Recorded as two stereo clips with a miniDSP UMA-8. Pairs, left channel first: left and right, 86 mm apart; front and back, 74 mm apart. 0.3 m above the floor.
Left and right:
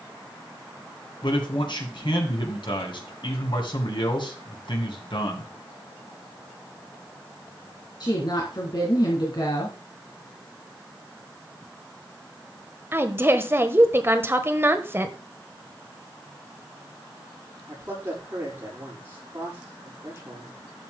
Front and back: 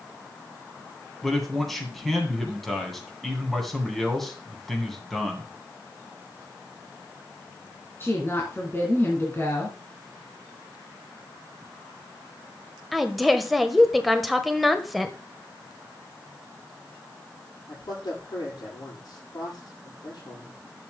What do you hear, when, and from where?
1.2 s a man speaking: 85° left, 3 m
8.0 s a woman speaking: 55° left, 2.5 m
12.9 s a woman speaking: 90° right, 1.3 m
17.7 s a man speaking: 30° right, 8 m